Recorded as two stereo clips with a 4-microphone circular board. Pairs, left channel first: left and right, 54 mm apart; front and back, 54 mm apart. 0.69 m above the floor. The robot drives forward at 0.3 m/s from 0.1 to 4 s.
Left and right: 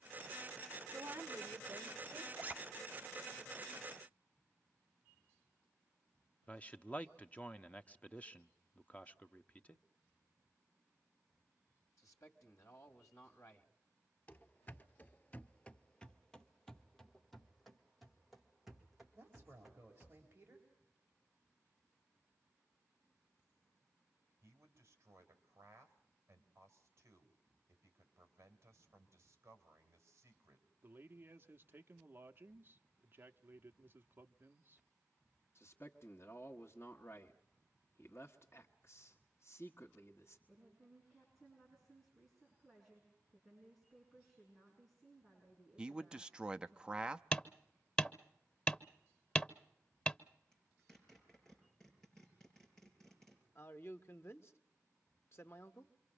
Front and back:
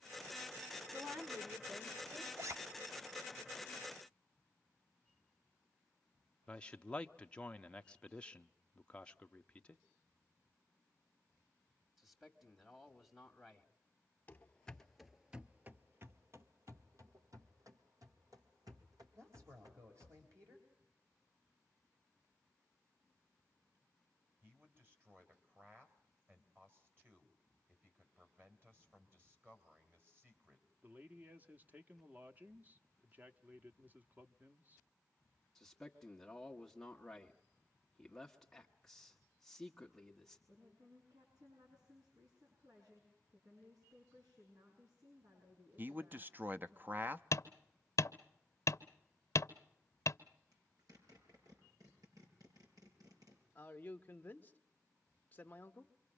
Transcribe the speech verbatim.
So I'm really tempted. I should like to join an expedition, Lukashka repeated. Suspecting that all was not right. That's where I'll go, exclaimed Peter. He would destroy the craft and us too, if he could prevent us from discovering the secret. The Lady Az has taken the lodgings, ejaculated Missus Clubkins. Suspecting that all was not right, he left X secretly this... It has been Captain Levison's recent pleasure that the newspapers should not be seen by Lady Isabel. He would destroy the craft... Are you convinced? Said my uncle.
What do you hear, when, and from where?
0.9 s a woman speaking: 130° right, 2 m; by 2.3 s 140° right, 2.5 m
2.4 s a zipper: 150° right, 0.7 m
6.5 s a man speaking: 55° left, 0.7 m
12.0 s a man speaking: 100° left, 2.0 m
14.3 s running footsteps: 45° left, 0.9 m; by 20.1 s 175° right, 3 m
19.1 s a man speaking: 145° right, 4 m
24.4 s a man speaking: 125° right, 3.5 m
30.8 s a man speaking: 130° right, 1.0 m
35.5 s a man speaking: 85° left, 1.2 m
40.5 s a woman speaking: straight behind, 6 m
45.8 s a man speaking: 155° right, 0.6 m
47.3 s hammering: 20° left, 0.7 m
50.5 s a zipper: 170° left, 7 m
53.5 s a man speaking: 55° left, 1.1 m